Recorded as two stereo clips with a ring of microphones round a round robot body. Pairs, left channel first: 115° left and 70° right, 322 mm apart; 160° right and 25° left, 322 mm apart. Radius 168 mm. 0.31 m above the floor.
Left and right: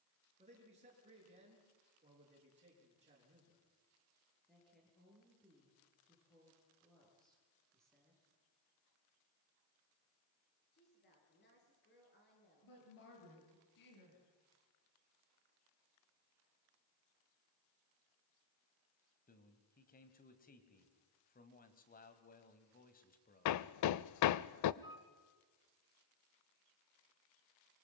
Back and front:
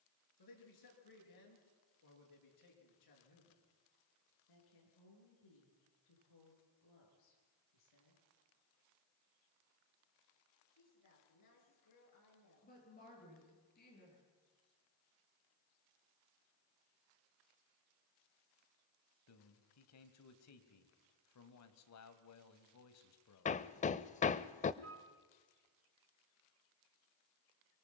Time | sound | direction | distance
0.4 | a man speaking | 140° right | 7 m
4.5 | a woman speaking | 160° right | 7.5 m
10.7 | a woman speaking | 170° left | 7.5 m
12.6 | a woman speaking | 140° left | 8 m
19.3 | a man speaking | 175° left | 1.8 m
23.4 | hammering | 135° left | 0.5 m
24.8 | a flute | 5° left | 1.8 m